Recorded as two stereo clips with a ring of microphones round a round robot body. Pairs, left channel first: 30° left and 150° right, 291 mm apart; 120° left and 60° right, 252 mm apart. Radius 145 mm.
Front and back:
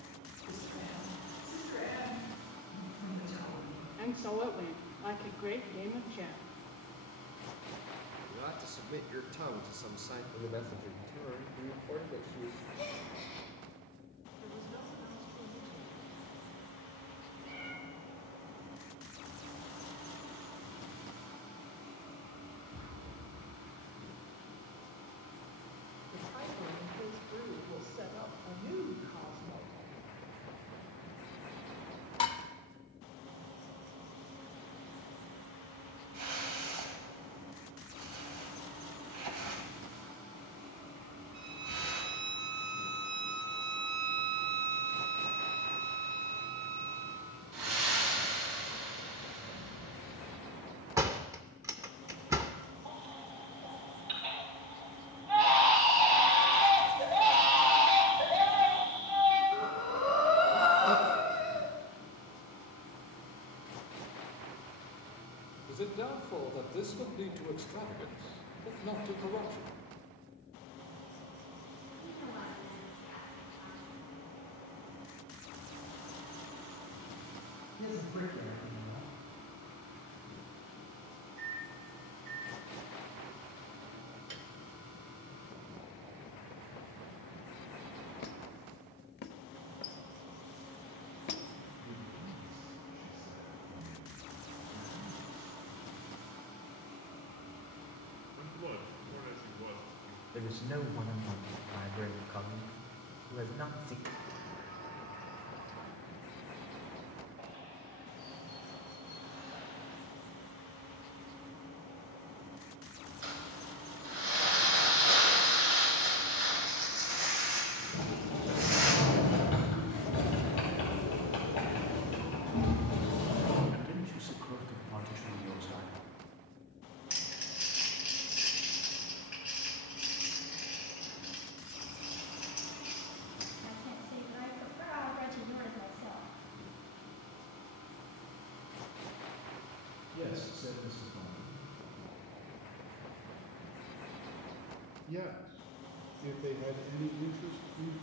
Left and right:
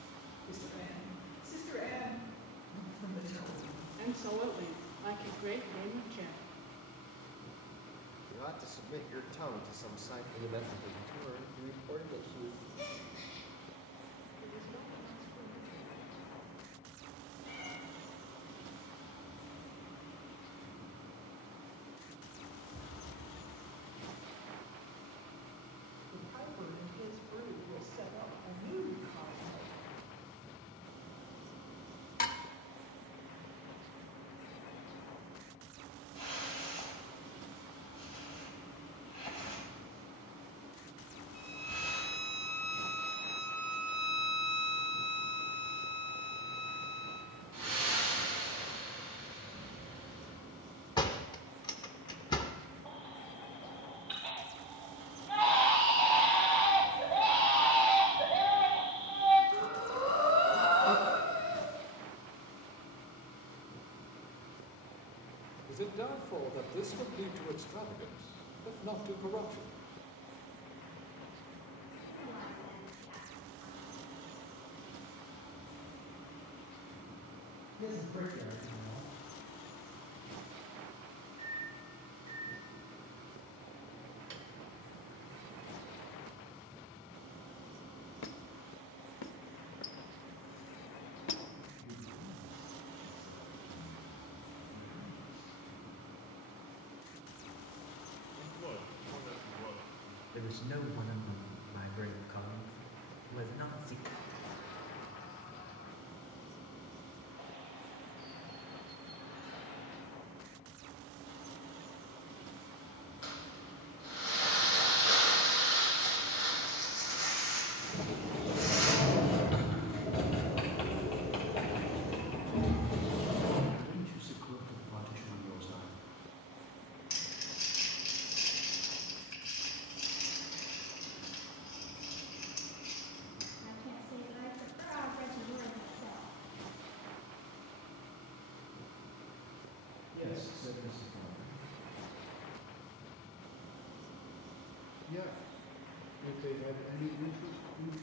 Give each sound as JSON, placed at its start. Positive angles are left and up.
{"t": 0.5, "sound": "a man speaking", "azimuth_deg": 90, "distance_m": 6.0}
{"t": 4.0, "sound": "a woman speaking", "azimuth_deg": -70, "distance_m": 1.0}
{"t": 8.3, "sound": "a man speaking", "azimuth_deg": -175, "distance_m": 0.9}
{"t": 10.3, "sound": "a man speaking", "azimuth_deg": -30, "distance_m": 1.1}
{"t": 12.8, "sound": "a gasp", "azimuth_deg": 95, "distance_m": 2.0}
{"t": 14.4, "sound": "a woman speaking", "azimuth_deg": 180, "distance_m": 2.5}
{"t": 17.4, "sound": "a cat meowing", "azimuth_deg": 145, "distance_m": 5.0}
{"t": 22.7, "sound": "an explosion", "azimuth_deg": -115, "distance_m": 0.8}
{"t": 26.1, "sound": "a woman speaking", "azimuth_deg": -115, "distance_m": 2.0}
{"t": 32.2, "sound": "dishes clattering", "azimuth_deg": 95, "distance_m": 0.6}
{"t": 36.1, "sound": "a whoosh", "azimuth_deg": -170, "distance_m": 1.8}
{"t": 41.3, "sound": "a violin", "azimuth_deg": 180, "distance_m": 4.0}
{"t": 47.5, "sound": "breathing", "azimuth_deg": -155, "distance_m": 4.5}
{"t": 51.0, "sound": "a door slam", "azimuth_deg": 150, "distance_m": 0.6}
{"t": 52.9, "sound": "a baby crying", "azimuth_deg": -155, "distance_m": 4.0}
{"t": 59.5, "sound": "breathing", "azimuth_deg": 120, "distance_m": 2.0}
{"t": 65.7, "sound": "a man speaking", "azimuth_deg": 70, "distance_m": 1.4}
{"t": 71.9, "sound": "a woman speaking", "azimuth_deg": 115, "distance_m": 4.5}
{"t": 77.8, "sound": "a man speaking", "azimuth_deg": 105, "distance_m": 4.5}
{"t": 81.4, "sound": "a microwave", "azimuth_deg": -170, "distance_m": 3.5}
{"t": 84.3, "sound": "a piano", "azimuth_deg": -105, "distance_m": 1.0}
{"t": 88.2, "sound": "a squeak", "azimuth_deg": 85, "distance_m": 0.7}
{"t": 91.6, "sound": "a man speaking", "azimuth_deg": 180, "distance_m": 5.0}
{"t": 98.3, "sound": "a man speaking", "azimuth_deg": 180, "distance_m": 1.1}
{"t": 100.3, "sound": "a man speaking", "azimuth_deg": 130, "distance_m": 1.8}
{"t": 104.0, "sound": "a sliding door", "azimuth_deg": 175, "distance_m": 1.3}
{"t": 107.4, "sound": "a bird", "azimuth_deg": 145, "distance_m": 6.0}
{"t": 113.2, "sound": "crumpling", "azimuth_deg": 165, "distance_m": 5.0}
{"t": 117.9, "sound": "a sliding door", "azimuth_deg": 80, "distance_m": 5.0}
{"t": 123.7, "sound": "a man speaking", "azimuth_deg": -155, "distance_m": 4.0}
{"t": 127.1, "sound": "crumpling", "azimuth_deg": 125, "distance_m": 3.0}
{"t": 133.6, "sound": "a woman speaking", "azimuth_deg": 175, "distance_m": 6.5}
{"t": 140.1, "sound": "a man speaking", "azimuth_deg": -165, "distance_m": 3.5}
{"t": 145.1, "sound": "a man speaking", "azimuth_deg": 155, "distance_m": 0.9}